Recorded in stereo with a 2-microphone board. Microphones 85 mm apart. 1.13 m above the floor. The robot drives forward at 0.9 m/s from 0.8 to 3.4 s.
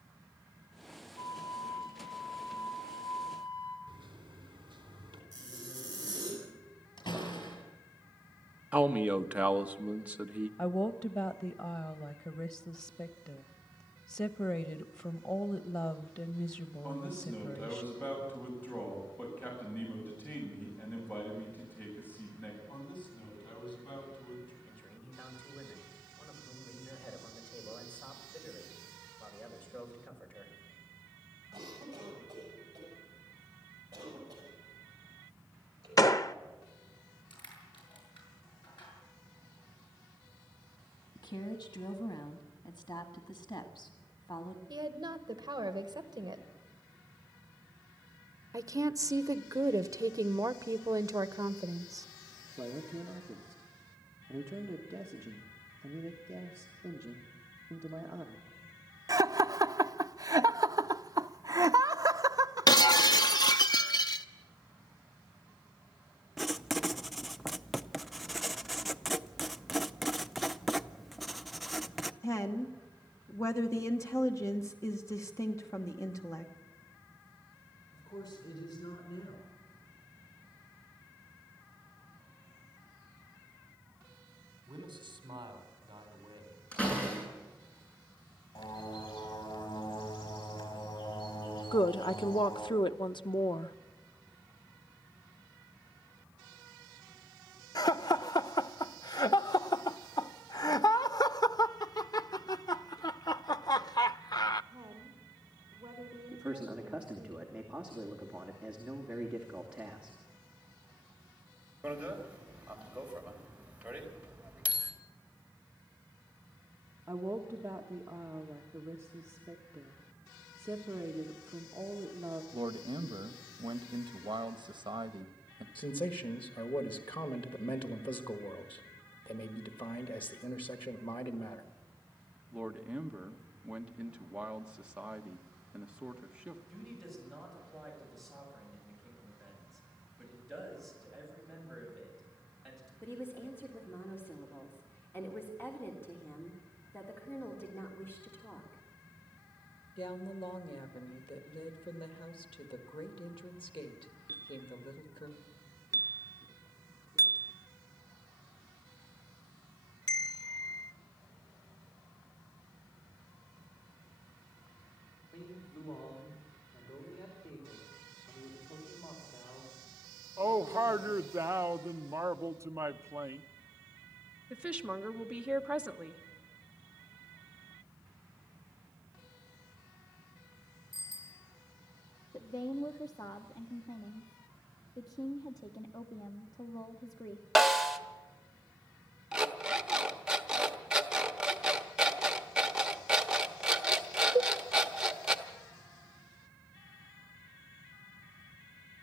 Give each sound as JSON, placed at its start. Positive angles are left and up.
{"t": 1.2, "sound": "a flute", "side_deg": 55, "distance_m": 6.0}
{"t": 3.9, "sound": "a microwave", "side_deg": -70, "distance_m": 3.5}
{"t": 5.3, "sound": "a zipper", "side_deg": -45, "distance_m": 9.0}
{"t": 7.0, "sound": "a door slam", "side_deg": 70, "distance_m": 7.0}
{"t": 8.7, "sound": "a man speaking", "side_deg": -15, "distance_m": 1.1}
{"t": 10.6, "sound": "a woman speaking", "side_deg": 40, "distance_m": 0.7}
{"t": 16.8, "sound": "a man speaking", "side_deg": 25, "distance_m": 7.0}
{"t": 22.7, "sound": "a man speaking", "side_deg": 70, "distance_m": 9.0}
{"t": 24.6, "sound": "a man speaking", "side_deg": 15, "distance_m": 5.5}
{"t": 31.5, "sound": "a cough", "side_deg": -50, "distance_m": 10.0}
{"t": 36.0, "sound": "a gunshot", "side_deg": 45, "distance_m": 0.5}
{"t": 37.3, "sound": "crushing", "side_deg": 70, "distance_m": 7.5}
{"t": 41.1, "sound": "a woman speaking", "side_deg": 60, "distance_m": 1.5}
{"t": 44.7, "sound": "a woman speaking", "side_deg": -55, "distance_m": 1.2}
{"t": 48.5, "sound": "a woman speaking", "side_deg": -45, "distance_m": 0.8}
{"t": 52.5, "sound": "a man speaking", "side_deg": -30, "distance_m": 1.5}
{"t": 59.1, "sound": "laughter", "side_deg": -45, "distance_m": 0.6}
{"t": 62.7, "sound": "breaking glass", "side_deg": 50, "distance_m": 0.8}
{"t": 66.4, "sound": "writing", "side_deg": 0, "distance_m": 0.5}
{"t": 72.2, "sound": "a woman speaking", "side_deg": 35, "distance_m": 1.2}
{"t": 77.9, "sound": "a man speaking", "side_deg": 70, "distance_m": 4.0}
{"t": 84.7, "sound": "a man speaking", "side_deg": -65, "distance_m": 3.5}
{"t": 86.7, "sound": "a door slam", "side_deg": 15, "distance_m": 9.0}
{"t": 88.5, "sound": "a bird", "side_deg": 80, "distance_m": 5.5}
{"t": 91.7, "sound": "a woman speaking", "side_deg": 70, "distance_m": 0.8}
{"t": 97.8, "sound": "laughter", "side_deg": 50, "distance_m": 0.5}
{"t": 104.7, "sound": "a woman speaking", "side_deg": -50, "distance_m": 2.5}
{"t": 106.3, "sound": "a man speaking", "side_deg": -15, "distance_m": 2.5}
{"t": 111.8, "sound": "a bicycle bell", "side_deg": -15, "distance_m": 3.5}
{"t": 117.1, "sound": "a woman speaking", "side_deg": -30, "distance_m": 1.6}
{"t": 122.5, "sound": "a man speaking", "side_deg": -70, "distance_m": 1.3}
{"t": 125.8, "sound": "a man speaking", "side_deg": 70, "distance_m": 1.5}
{"t": 132.5, "sound": "a man speaking", "side_deg": -15, "distance_m": 1.4}
{"t": 136.7, "sound": "a man speaking", "side_deg": 0, "distance_m": 8.0}
{"t": 143.0, "sound": "a woman speaking", "side_deg": 25, "distance_m": 3.0}
{"t": 150.0, "sound": "a woman speaking", "side_deg": 75, "distance_m": 2.0}
{"t": 154.3, "sound": "a bell", "side_deg": -40, "distance_m": 0.8}
{"t": 160.1, "sound": "a bell", "side_deg": 50, "distance_m": 0.8}
{"t": 165.3, "sound": "a man speaking", "side_deg": 60, "distance_m": 4.0}
{"t": 170.4, "sound": "a man speaking", "side_deg": -35, "distance_m": 0.7}
{"t": 174.5, "sound": "a woman speaking", "side_deg": -15, "distance_m": 1.1}
{"t": 180.9, "sound": "a bicycle bell", "side_deg": 75, "distance_m": 6.0}
{"t": 182.3, "sound": "a woman speaking", "side_deg": 45, "distance_m": 1.0}
{"t": 187.6, "sound": "a snare drum", "side_deg": 0, "distance_m": 1.1}
{"t": 189.3, "sound": "an alarm clock", "side_deg": -10, "distance_m": 1.3}
{"t": 194.3, "sound": "a cowbell", "side_deg": -50, "distance_m": 0.7}